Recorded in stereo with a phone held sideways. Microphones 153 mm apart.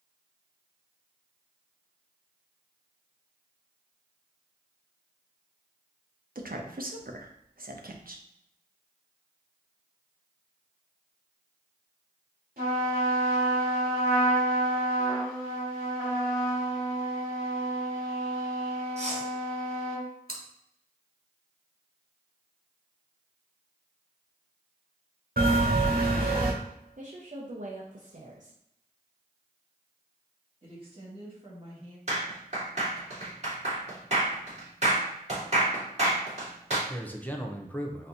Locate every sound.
6.3 s a woman speaking: 70° right (ahead or behind), 0.8 m
12.6 s a trumpet: 70° right (ahead or behind), 2.5 m
19.0 s a whoosh: 45° right (ahead or behind), 0.9 m
20.3 s chewing: 75° right (ahead or behind), 1.1 m
25.4 s a bell: 75° right (ahead or behind), 1.6 m
27.0 s a woman speaking: 60° right (ahead or behind), 0.7 m
30.6 s a woman speaking: 35° right (ahead or behind), 1.9 m
32.1 s a clap: 45° right (ahead or behind), 2.5 m
36.9 s a man speaking: 10° left (ahead or behind), 0.6 m